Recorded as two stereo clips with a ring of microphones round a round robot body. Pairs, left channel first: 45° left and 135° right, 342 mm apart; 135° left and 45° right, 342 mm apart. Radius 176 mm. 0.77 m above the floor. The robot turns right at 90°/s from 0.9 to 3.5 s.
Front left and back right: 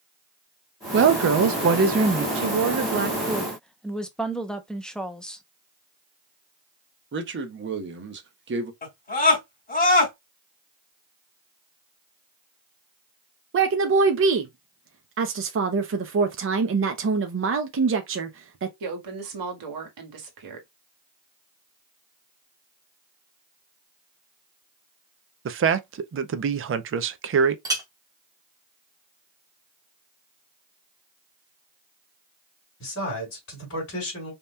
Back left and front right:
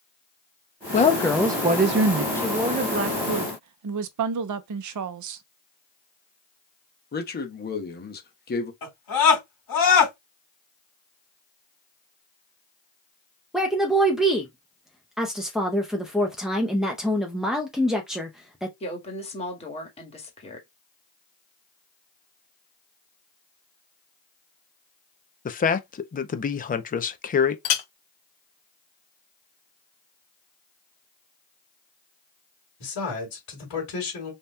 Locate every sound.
0.9 s a woman speaking: 170° right, 0.5 m; by 2.2 s 55° right, 0.5 m
2.4 s a woman speaking: 145° right, 0.6 m; by 5.4 s 40° right, 0.6 m
7.1 s a man speaking: 175° right, 0.9 m
8.8 s a scream: 110° left, 3.5 m
13.5 s a woman speaking: 130° right, 0.7 m
18.8 s a woman speaking: 155° right, 1.5 m
25.4 s a man speaking: 170° right, 0.6 m
27.6 s a clink: 145° left, 0.8 m
32.8 s a man speaking: 90° left, 3 m